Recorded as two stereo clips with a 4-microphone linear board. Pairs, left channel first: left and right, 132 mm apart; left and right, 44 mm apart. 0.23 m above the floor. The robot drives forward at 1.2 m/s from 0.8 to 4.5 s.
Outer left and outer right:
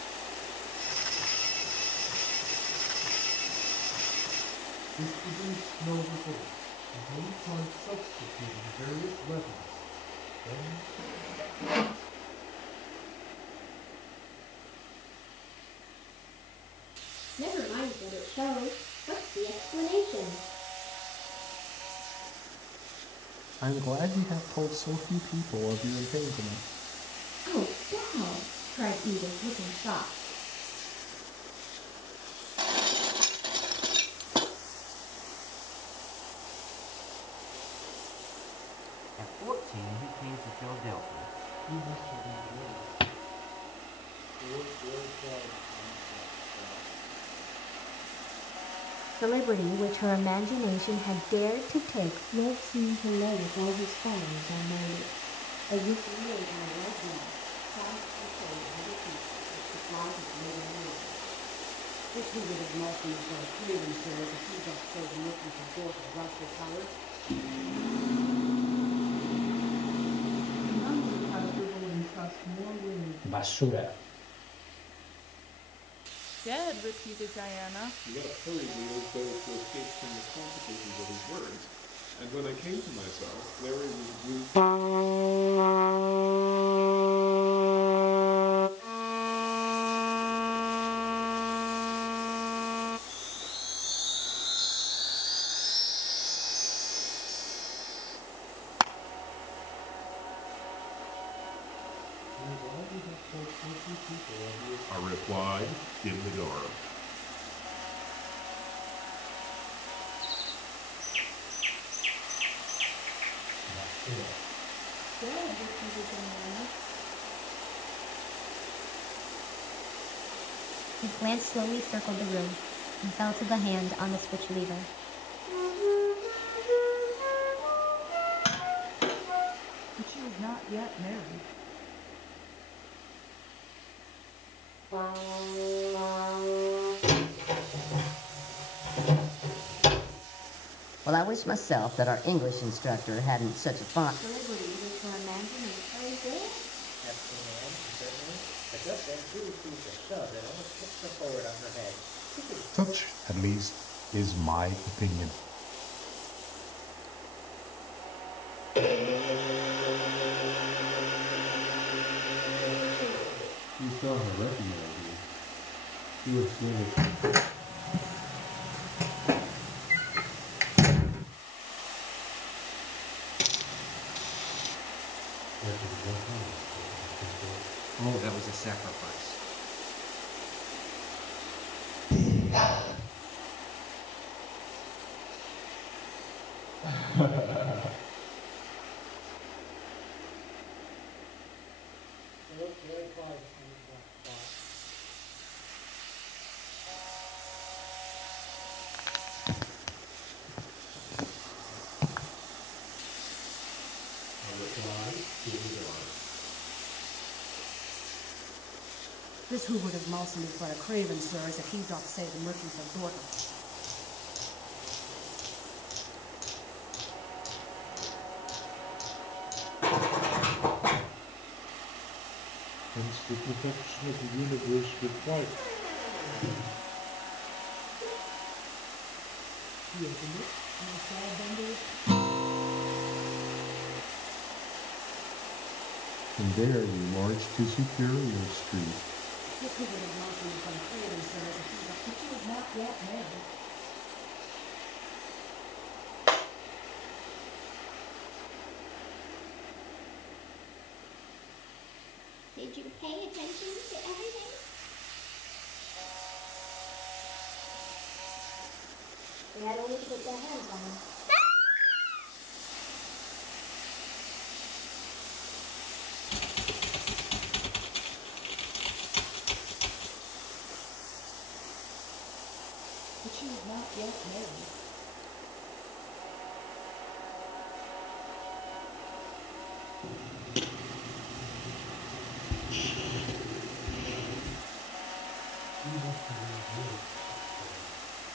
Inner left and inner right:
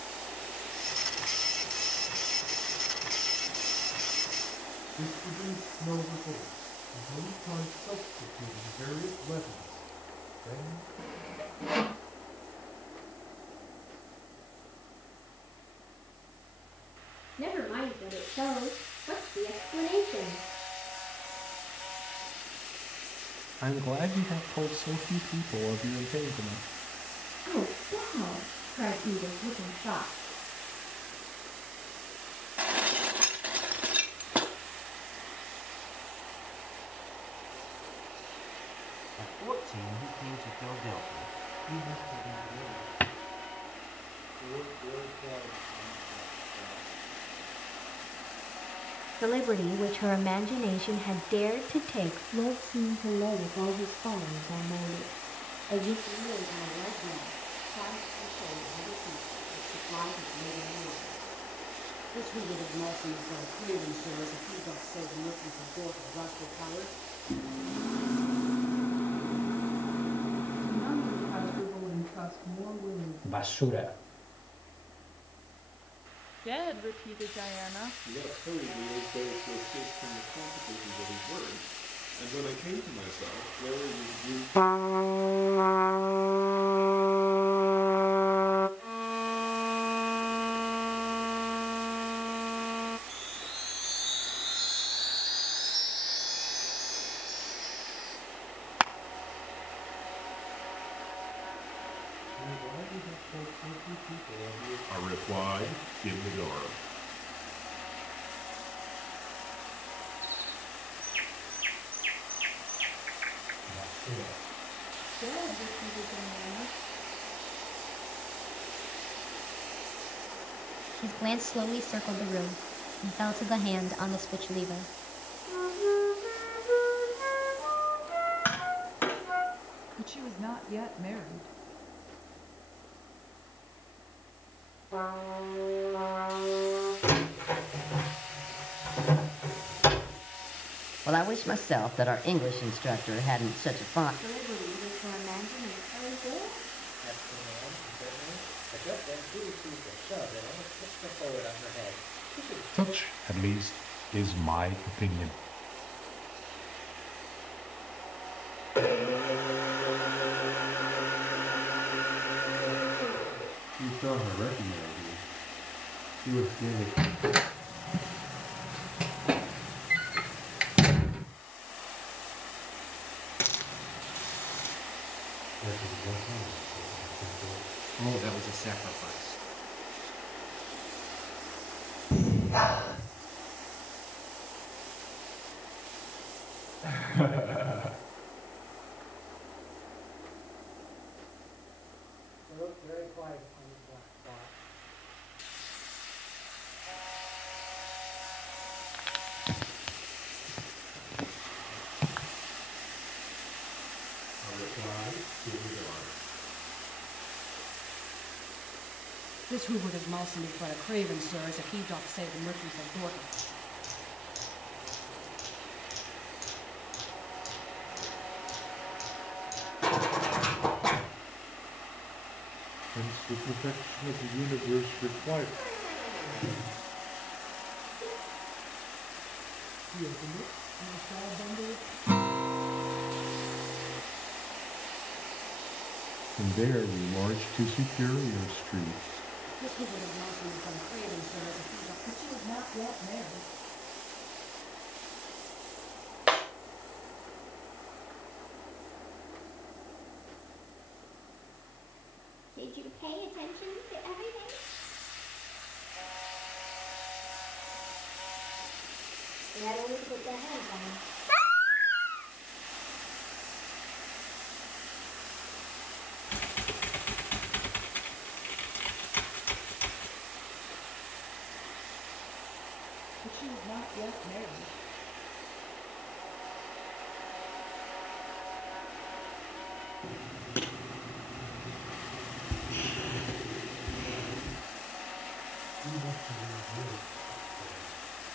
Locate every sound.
5.0 s a man speaking: 20° left (ahead or behind), 8 m
11.0 s sawing: centre (ahead or behind), 1.4 m
17.4 s a woman speaking: 35° left (ahead or behind), 4 m
23.6 s a man speaking: 30° right (ahead or behind), 1.2 m
27.4 s a woman speaking: 5° left (ahead or behind), 5 m
32.6 s dishes clattering: 40° right (ahead or behind), 1.2 m
39.2 s a man speaking: 15° right (ahead or behind), 2 m
41.7 s a man speaking: 5° left (ahead or behind), 6 m
43.0 s a cupboard door: 45° left (ahead or behind), 0.7 m
44.4 s a man speaking: 5° left (ahead or behind), 6.5 m
49.2 s a woman speaking: 25° left (ahead or behind), 1.0 m
52.3 s a woman speaking: 75° left (ahead or behind), 9 m
56.1 s a woman speaking: 45° left (ahead or behind), 7.5 m
62.1 s a woman speaking: 15° left (ahead or behind), 6 m
67.2 s a microwave: 55° left (ahead or behind), 1.8 m
70.6 s a woman speaking: 25° right (ahead or behind), 9 m
73.2 s a man speaking: 30° left (ahead or behind), 4 m
76.5 s a woman speaking: 5° left (ahead or behind), 1.0 m
78.0 s a man speaking: 5° right (ahead or behind), 5 m
84.5 s a trumpet: 65° left (ahead or behind), 0.5 m
88.8 s a violin: 5° right (ahead or behind), 0.6 m
93.1 s a chime: centre (ahead or behind), 4.5 m
98.8 s crushing: 35° right (ahead or behind), 0.7 m
102.4 s a man speaking: 45° left (ahead or behind), 7 m
104.9 s a man speaking: 5° right (ahead or behind), 2.5 m
110.2 s a bird: 65° right (ahead or behind), 0.6 m
113.7 s a man speaking: 20° right (ahead or behind), 8 m
115.2 s a woman speaking: 10° right (ahead or behind), 4.5 m
121.0 s a woman speaking: 15° left (ahead or behind), 1.2 m
125.5 s a flute: 40° left (ahead or behind), 10 m
128.4 s tapping: 55° left (ahead or behind), 3 m
130.0 s a woman speaking: 15° right (ahead or behind), 1.3 m
134.9 s a trumpet: 40° left (ahead or behind), 5.5 m
137.0 s a door slam: 70° left (ahead or behind), 6 m
141.1 s a woman speaking: 25° left (ahead or behind), 1.1 m
144.2 s a woman speaking: 30° right (ahead or behind), 2 m
145.8 s a man speaking: 20° right (ahead or behind), 4.5 m
152.7 s a man speaking: 30° right (ahead or behind), 1.3 m
158.8 s a blender: 85° left, 3 m
163.8 s a man speaking: 55° left (ahead or behind), 2.5 m
167.0 s a dog barking: 25° right (ahead or behind), 1.3 m
173.4 s a hiss: 75° left (ahead or behind), 1.5 m
175.6 s a man speaking: 60° left (ahead or behind), 6.5 m
178.0 s a man speaking: centre (ahead or behind), 3 m
182.1 s breathing: 85° left, 2.0 m
186.8 s laughter: 45° left (ahead or behind), 2 m
192.5 s a man speaking: 60° left (ahead or behind), 7.5 m
198.9 s a crack: 25° left (ahead or behind), 0.8 m
204.4 s a man speaking: 70° left (ahead or behind), 8.5 m
209.5 s a woman speaking: 20° right (ahead or behind), 1.6 m
213.3 s dripping: centre (ahead or behind), 7.5 m
219.8 s a zipper: 15° left (ahead or behind), 5.5 m
222.9 s a man speaking: 60° left (ahead or behind), 3.5 m
225.6 s a squeak: 15° left (ahead or behind), 6 m
228.0 s a cowbell: 15° right (ahead or behind), 7.5 m
229.9 s a woman speaking: 15° left (ahead or behind), 3.5 m
232.1 s a guitar: 55° right (ahead or behind), 0.7 m
236.4 s a man speaking: 35° left (ahead or behind), 1.6 m
239.6 s a woman speaking: 20° left (ahead or behind), 3 m
242.1 s a woman speaking: 10° left (ahead or behind), 7 m
246.3 s breaking glass: 25° right (ahead or behind), 5.5 m
252.6 s a woman speaking: 60° left (ahead or behind), 6 m
259.6 s a woman speaking: 25° right (ahead or behind), 5 m
261.3 s a baby crying: 75° left (ahead or behind), 1.4 m
266.3 s typing on a keyboard: 55° left (ahead or behind), 2.0 m
273.2 s a woman speaking: 50° left (ahead or behind), 5.5 m
280.0 s writing: 75° left (ahead or behind), 7 m
285.8 s a man speaking: 55° left (ahead or behind), 8.5 m